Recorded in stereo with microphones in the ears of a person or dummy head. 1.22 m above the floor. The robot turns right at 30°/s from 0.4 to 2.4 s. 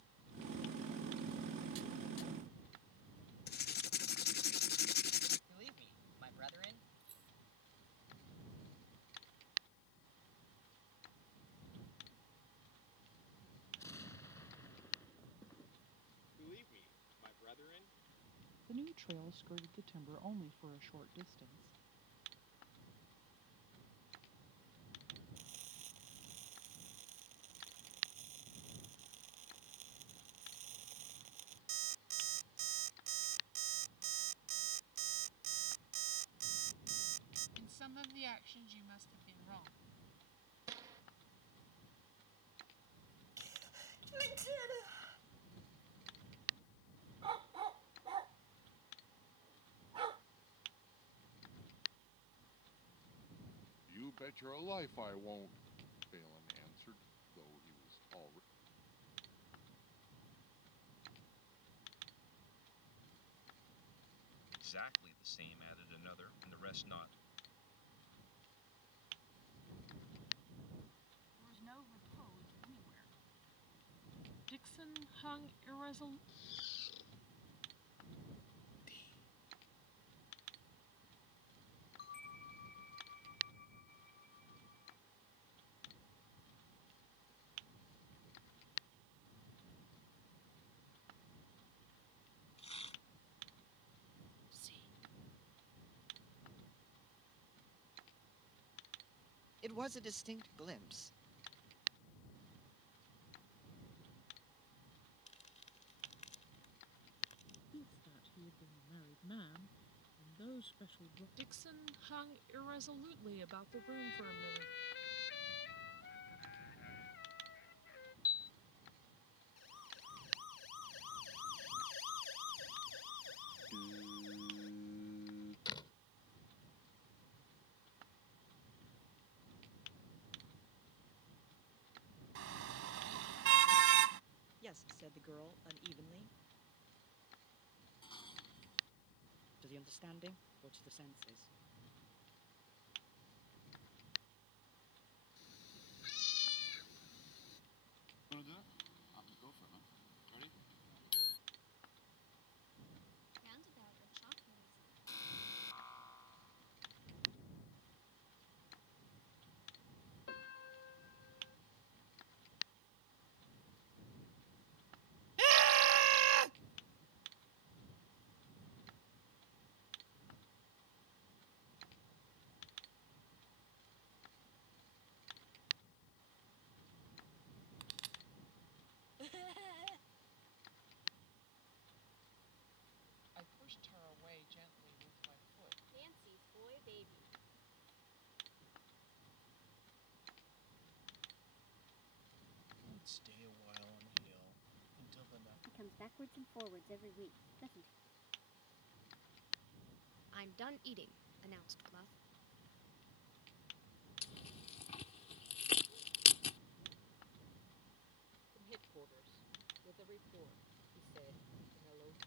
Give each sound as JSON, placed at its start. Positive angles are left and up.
{"t": 3.5, "sound": "writing", "side_deg": 50}
{"t": 5.5, "sound": "a man speaking", "side_deg": -85}
{"t": 7.0, "sound": "keys jangling", "side_deg": 0}
{"t": 13.8, "sound": "an explosion", "side_deg": 15}
{"t": 16.4, "sound": "a man speaking", "side_deg": 45}
{"t": 18.7, "sound": "a woman speaking", "side_deg": -35}
{"t": 25.4, "sound": "frying", "side_deg": -40}
{"t": 31.7, "sound": "an alarm clock", "side_deg": -45}
{"t": 37.6, "sound": "a woman speaking", "side_deg": -65}
{"t": 40.7, "sound": "a gunshot", "side_deg": -20}
{"t": 43.4, "sound": "a sneeze", "side_deg": -15}
{"t": 47.2, "sound": "a dog barking", "side_deg": -25}
{"t": 53.9, "sound": "a man speaking", "side_deg": 15}
{"t": 64.5, "sound": "a man speaking", "side_deg": 80}
{"t": 71.4, "sound": "a woman speaking", "side_deg": -5}
{"t": 74.5, "sound": "a woman speaking", "side_deg": 5}
{"t": 76.3, "sound": "a squeak", "side_deg": 70}
{"t": 78.9, "sound": "whispering", "side_deg": 50}
{"t": 82.0, "sound": "a bell", "side_deg": 55}
{"t": 92.6, "sound": "tearing paper", "side_deg": 35}
{"t": 94.5, "sound": "whispering", "side_deg": -85}
{"t": 99.6, "sound": "a man speaking", "side_deg": 0}
{"t": 105.3, "sound": "crumpling", "side_deg": 35}
{"t": 107.7, "sound": "a woman speaking", "side_deg": 25}
{"t": 111.4, "sound": "a woman speaking", "side_deg": -70}
{"t": 113.7, "sound": "a trumpet", "side_deg": 60}
{"t": 118.2, "sound": "a piano", "side_deg": 20}
{"t": 119.6, "sound": "a siren", "side_deg": 85}
{"t": 123.7, "sound": "singing", "side_deg": 55}
{"t": 125.7, "sound": "a door slam", "side_deg": 25}
{"t": 132.3, "sound": "a car horn", "side_deg": -75}
{"t": 134.6, "sound": "a man speaking", "side_deg": 0}
{"t": 138.0, "sound": "dishes clattering", "side_deg": 25}
{"t": 139.6, "sound": "a man speaking", "side_deg": -5}
{"t": 145.4, "sound": "a cat meowing", "side_deg": 70}
{"t": 148.3, "sound": "a bicycle bell", "side_deg": 25}
{"t": 153.4, "sound": "a woman speaking", "side_deg": -75}
{"t": 155.1, "sound": "an alarm", "side_deg": 15}
{"t": 160.3, "sound": "a piano", "side_deg": 60}
{"t": 165.4, "sound": "a scream", "side_deg": -85}
{"t": 177.8, "sound": "a pop", "side_deg": -70}
{"t": 179.2, "sound": "laughter", "side_deg": -30}
{"t": 183.3, "sound": "a woman speaking", "side_deg": -30}
{"t": 185.9, "sound": "a woman speaking", "side_deg": -65}
{"t": 192.8, "sound": "a man speaking", "side_deg": -60}
{"t": 195.7, "sound": "a woman speaking", "side_deg": 10}
{"t": 200.3, "sound": "a woman speaking", "side_deg": -65}
{"t": 204.2, "sound": "tearing paper", "side_deg": 35}
{"t": 208.6, "sound": "a woman speaking", "side_deg": -30}